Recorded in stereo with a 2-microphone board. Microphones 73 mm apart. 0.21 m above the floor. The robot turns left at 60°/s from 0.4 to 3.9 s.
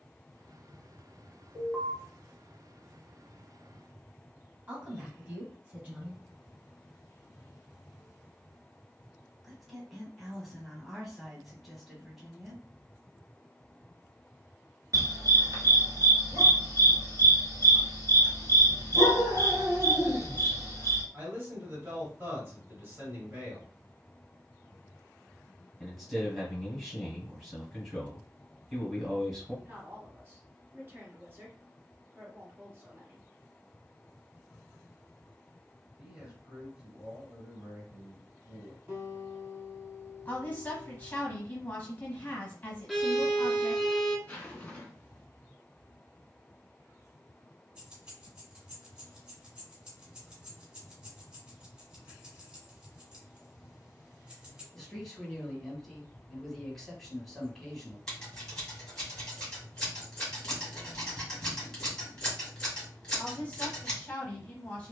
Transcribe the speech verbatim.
I'll come back with you, said Johnny. Let's get Aunt Allison on our side, suggested Virginia. I listened to the dull thuds of the descending veil. And instead of having any shame or self-control, he will be always... Not all of us, returned the wizard, for it won't hold so many. He has proved to all other American war. All this suffrage shouting in Washington has as its single object... The streets were nearly empty, and with the exception of some occasional... All this suffrage shouting in Washington...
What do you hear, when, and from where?
1.6 s an alarm: centre (ahead or behind), 1.2 m; by 1.9 s 15° right (ahead or behind), 1.2 m
4.7 s a woman speaking: 20° right (ahead or behind), 1.0 m
9.4 s a woman speaking: centre (ahead or behind), 1.1 m
14.9 s a dog barking: 55° right (ahead or behind), 1.2 m
21.1 s a man speaking: 30° right (ahead or behind), 1.7 m
25.8 s a man speaking: centre (ahead or behind), 1.6 m
29.6 s a woman speaking: 30° right (ahead or behind), 1.2 m
36.0 s a man speaking: 15° right (ahead or behind), 1.2 m
38.9 s a guitar: 30° right (ahead or behind), 1.3 m
40.2 s a woman speaking: 25° left (ahead or behind), 1.1 m
42.9 s a violin: 5° left (ahead or behind), 0.5 m
44.3 s a zipper: 20° left (ahead or behind), 0.8 m
47.8 s keys jangling: 15° right (ahead or behind), 1.4 m
54.7 s a man speaking: 5° left (ahead or behind), 1.2 m
58.1 s scissors: 10° left (ahead or behind), 1.7 m
63.2 s a woman speaking: 20° left (ahead or behind), 1.0 m